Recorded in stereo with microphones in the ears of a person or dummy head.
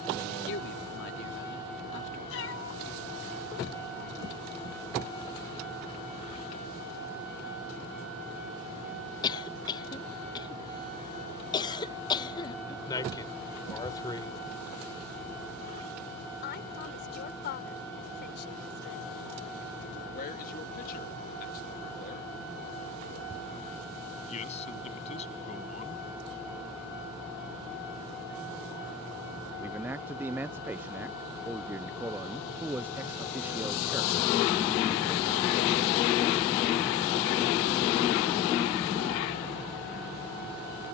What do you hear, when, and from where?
0.5 s a man speaking: 60° left (ahead or behind)
2.3 s a cat meowing: 65° left (ahead or behind)
9.2 s a cough: 25° left (ahead or behind)
12.9 s a man speaking: 20° left (ahead or behind)
16.4 s a woman speaking: 55° left (ahead or behind)
20.1 s a man speaking: 45° left (ahead or behind)
24.2 s a man speaking: 35° left (ahead or behind)
29.6 s a man speaking: 10° right (ahead or behind)